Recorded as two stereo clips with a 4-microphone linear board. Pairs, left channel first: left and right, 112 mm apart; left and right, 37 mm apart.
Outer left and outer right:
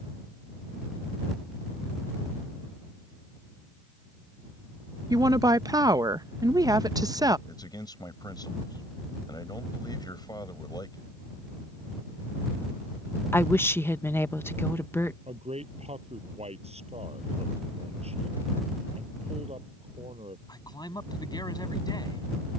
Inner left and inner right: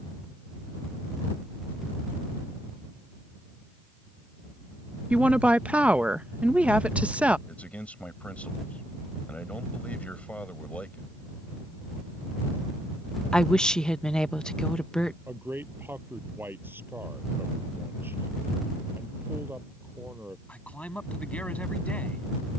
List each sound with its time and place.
5.1 s a woman speaking: 35° right (ahead or behind)
7.5 s a man speaking: 35° left (ahead or behind)
13.3 s a woman speaking: 20° left (ahead or behind)
15.3 s a man speaking: 65° right (ahead or behind)
20.5 s a man speaking: 40° left (ahead or behind)